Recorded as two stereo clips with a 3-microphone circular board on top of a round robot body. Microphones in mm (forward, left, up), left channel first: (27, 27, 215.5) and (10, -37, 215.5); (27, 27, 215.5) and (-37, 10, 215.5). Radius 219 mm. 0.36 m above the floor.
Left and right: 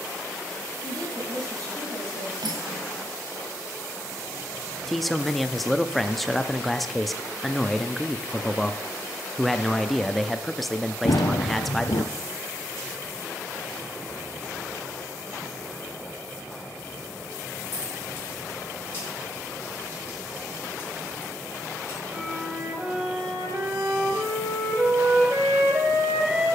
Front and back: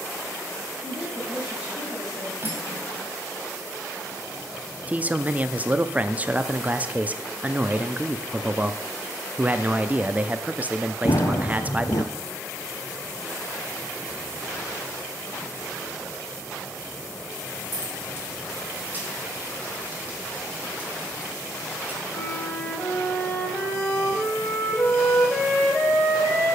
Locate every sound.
0.8 s a woman speaking: 90° right, 7 m
2.4 s cutlery clinking: 105° right, 2.0 m
4.9 s a man speaking: 160° left, 0.8 m
11.1 s running footsteps: 55° left, 0.5 m
17.5 s keys jangling: 130° left, 4.5 m
22.1 s a flute: 50° right, 3 m